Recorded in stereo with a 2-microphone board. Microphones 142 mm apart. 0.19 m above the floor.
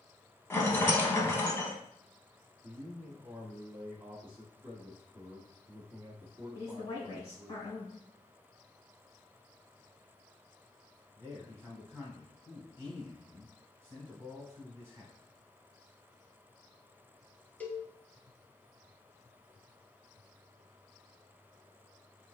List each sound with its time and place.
0.5 s a rattle: 15° left (ahead or behind), 0.7 m
2.6 s a man speaking: 15° right (ahead or behind), 1.0 m
6.5 s a woman speaking: 25° left (ahead or behind), 1.8 m
11.2 s a man speaking: 20° right (ahead or behind), 1.6 m
17.6 s a cowbell: 10° left (ahead or behind), 0.5 m